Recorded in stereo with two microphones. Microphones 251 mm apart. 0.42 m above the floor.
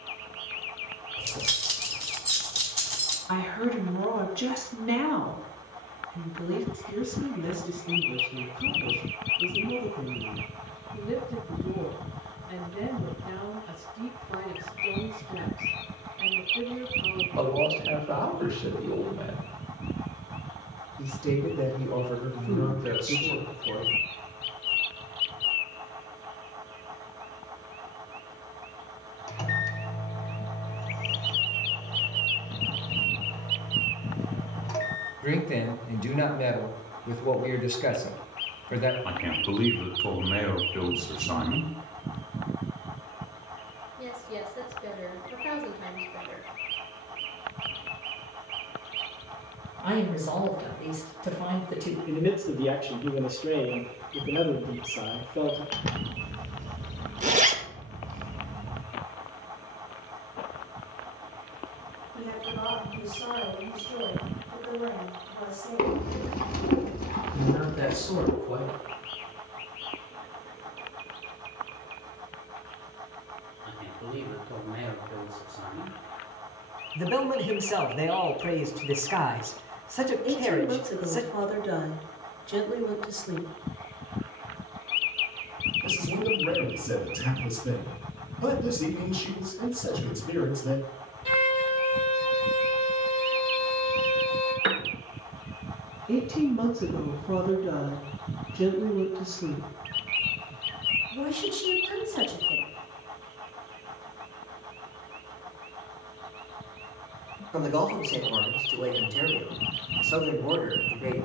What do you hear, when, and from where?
1.2 s keys jangling: 60° right (ahead or behind), 1.6 m
3.3 s a woman speaking: 55° right (ahead or behind), 1.8 m
6.7 s a woman speaking: 50° right (ahead or behind), 3.5 m
10.9 s a woman speaking: 50° right (ahead or behind), 3 m
17.4 s a man speaking: 15° right (ahead or behind), 1.8 m
21.0 s a woman speaking: 30° right (ahead or behind), 2 m
22.3 s a man speaking: 70° right (ahead or behind), 3.5 m
29.3 s a microwave: 15° left (ahead or behind), 0.7 m
35.2 s a man speaking: 30° left (ahead or behind), 1.0 m
39.0 s a man speaking: 5° right (ahead or behind), 1.4 m
44.0 s a woman speaking: 40° right (ahead or behind), 1.9 m
49.8 s a woman speaking: 30° right (ahead or behind), 2 m
52.1 s a man speaking: 40° right (ahead or behind), 2.5 m
55.7 s a zipper: 30° right (ahead or behind), 0.6 m
62.1 s a woman speaking: 75° right (ahead or behind), 3.5 m
65.8 s breathing: 35° left (ahead or behind), 0.7 m
67.3 s a man speaking: 55° right (ahead or behind), 1.9 m
73.6 s a man speaking: 45° right (ahead or behind), 1.6 m
77.0 s a man speaking: 10° right (ahead or behind), 1.1 m
80.2 s a woman speaking: 55° right (ahead or behind), 1.8 m
85.8 s a man speaking: 60° right (ahead or behind), 3 m
91.2 s a violin: 25° right (ahead or behind), 1.6 m
94.6 s a piano: 50° right (ahead or behind), 0.5 m
96.1 s a woman speaking: 40° right (ahead or behind), 2 m
101.1 s a woman speaking: 65° right (ahead or behind), 2.5 m
107.5 s a man speaking: 15° right (ahead or behind), 1.7 m